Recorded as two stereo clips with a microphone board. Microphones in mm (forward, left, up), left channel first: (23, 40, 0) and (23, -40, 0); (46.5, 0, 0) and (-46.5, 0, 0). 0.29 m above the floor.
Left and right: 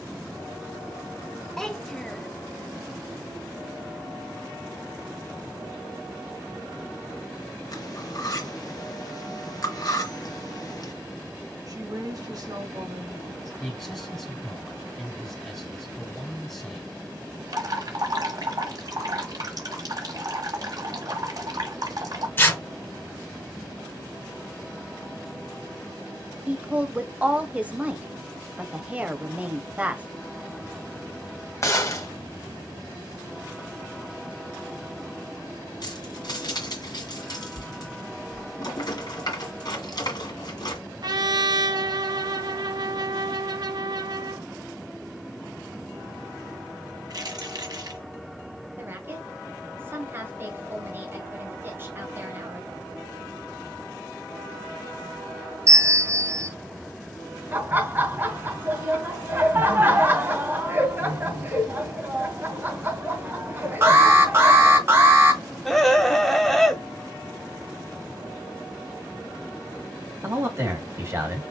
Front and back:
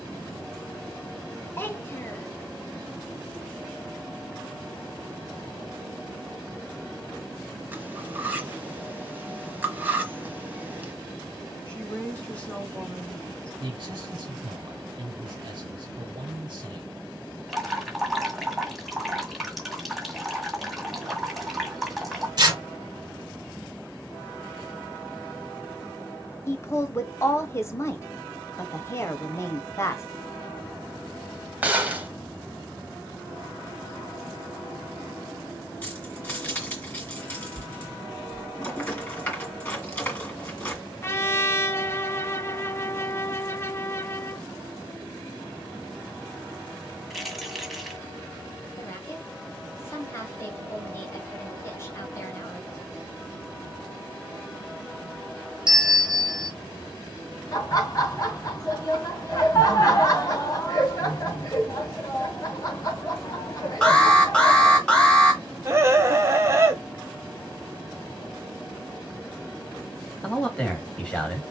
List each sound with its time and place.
1.6 s a child speaking: 15° left, 1.0 m
7.7 s cutlery clinking: 110° left, 1.3 m
11.7 s a woman speaking: 75° right, 3 m
13.6 s a man speaking: 165° left, 1.4 m
17.5 s dripping: 90° right, 1.7 m
22.4 s tearing paper: 145° left, 1.4 m
26.5 s a woman speaking: 30° right, 1.0 m
31.6 s a gunshot: 115° left, 1.1 m
35.8 s keys jangling: 70° left, 1.9 m
41.0 s a trumpet: 60° right, 0.5 m
47.1 s keys jangling: 90° right, 1.4 m
48.8 s a woman speaking: 45° right, 1.5 m
55.7 s a bell: 100° right, 1.7 m
57.5 s laughter: 35° right, 2.0 m
63.8 s an alarm: 70° right, 1.8 m
65.7 s a scream: 175° left, 1.4 m
70.2 s a man speaking: 70° right, 1.9 m